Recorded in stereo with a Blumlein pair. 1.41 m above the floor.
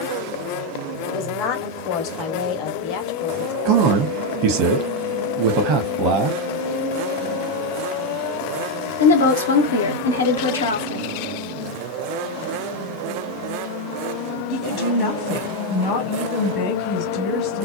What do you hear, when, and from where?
1.1 s a woman speaking: 40° left, 0.9 m
3.6 s a man speaking: 40° right, 0.8 m
9.0 s a woman speaking: 65° left, 0.9 m
14.5 s a woman speaking: 45° left, 1.2 m